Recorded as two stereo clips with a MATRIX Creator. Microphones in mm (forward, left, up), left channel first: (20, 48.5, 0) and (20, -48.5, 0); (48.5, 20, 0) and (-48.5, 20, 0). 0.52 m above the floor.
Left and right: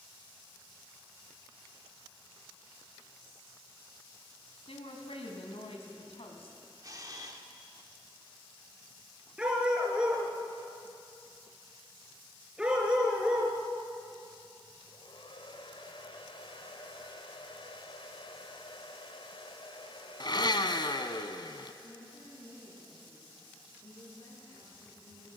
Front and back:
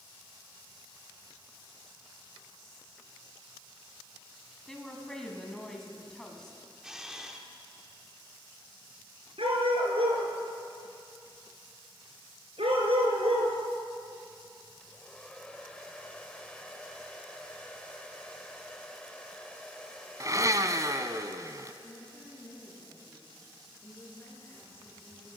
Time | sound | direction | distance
4.7 | a woman speaking | 85° left | 3.5 m
6.8 | a camera shutter | 100° right | 1.6 m
9.4 | a dog barking | 170° right | 3 m
14.8 | a hair dryer | 80° left | 2.0 m
20.2 | a blender | 125° left | 1.0 m
21.8 | a woman speaking | 60° left | 8 m